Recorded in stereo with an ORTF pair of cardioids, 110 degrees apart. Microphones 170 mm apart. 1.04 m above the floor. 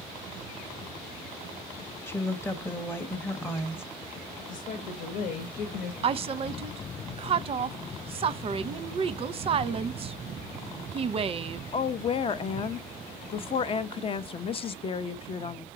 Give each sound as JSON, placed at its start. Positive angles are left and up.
{"t": 2.1, "sound": "a woman speaking", "azimuth_deg": 15, "distance_m": 1.2}
{"t": 4.5, "sound": "a woman speaking", "azimuth_deg": 65, "distance_m": 1.5}
{"t": 6.0, "sound": "a woman speaking", "azimuth_deg": -35, "distance_m": 0.7}
{"t": 11.7, "sound": "a woman speaking", "azimuth_deg": 35, "distance_m": 0.6}